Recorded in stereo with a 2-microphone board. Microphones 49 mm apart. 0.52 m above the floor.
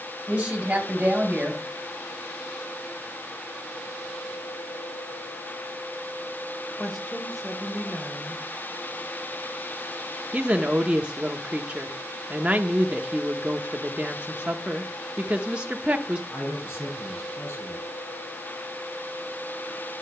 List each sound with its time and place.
0.3 s a woman speaking: 25° right (ahead or behind), 3 m
6.8 s a woman speaking: centre (ahead or behind), 2 m
10.3 s a woman speaking: 20° right (ahead or behind), 0.7 m
16.3 s a man speaking: 50° left (ahead or behind), 5 m